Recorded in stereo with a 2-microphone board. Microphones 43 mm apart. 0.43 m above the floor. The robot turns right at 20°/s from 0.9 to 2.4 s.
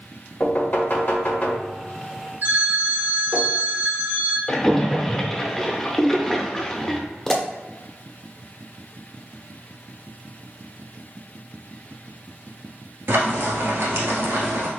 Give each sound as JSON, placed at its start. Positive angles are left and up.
{"t": 0.4, "sound": "knocking", "side_deg": 45, "distance_m": 1.4}
{"t": 2.4, "sound": "a phone ringing", "side_deg": -50, "distance_m": 1.0}
{"t": 4.5, "sound": "a splash", "side_deg": 10, "distance_m": 0.8}
{"t": 7.3, "sound": "a pop", "side_deg": 15, "distance_m": 1.1}
{"t": 13.1, "sound": "frying", "side_deg": -60, "distance_m": 1.4}